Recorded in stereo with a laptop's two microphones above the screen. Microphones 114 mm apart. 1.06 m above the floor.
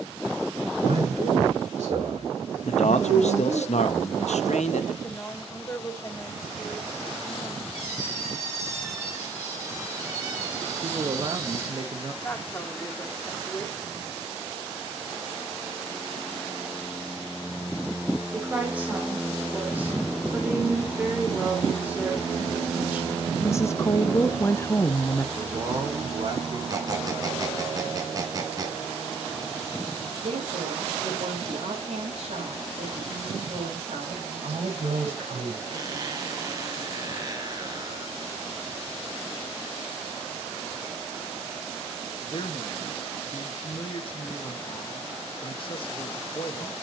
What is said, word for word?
The dogs were still snarling when he strained it. Good to know yung hunger will come in if you're You will allow me to make enough. That's how it is, I He cried silence, of course, but he knew very well he deserved no punishment. Missus Coldwell went home the next The long black Therefore, we're going to be offhand shop for the evening game time. All those clear. Their name being familiar to me on an accessible deployment.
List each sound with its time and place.
0.8 s a man speaking: 80° right, 5 m; by 3.7 s 75° right (ahead or behind), 4.5 m
2.7 s a man speaking: 80° left, 0.8 m
5.0 s a woman speaking: 20° left (ahead or behind), 4 m
7.7 s a squeak: 30° right (ahead or behind), 4 m
10.7 s a man speaking: 40° right (ahead or behind), 1.0 m
12.2 s a woman speaking: 15° left (ahead or behind), 2.5 m
18.3 s a woman speaking: 15° right (ahead or behind), 3 m
23.4 s a woman speaking: 25° left (ahead or behind), 0.7 m
25.4 s a man speaking: 55° right (ahead or behind), 3 m
26.7 s a squeak: 35° right (ahead or behind), 2.5 m
30.2 s a woman speaking: 85° right, 5 m
34.1 s a woman speaking: 80° right, 5.5 m
35.7 s a squeak: 35° right (ahead or behind), 3.5 m
42.3 s a man speaking: 50° left (ahead or behind), 1.5 m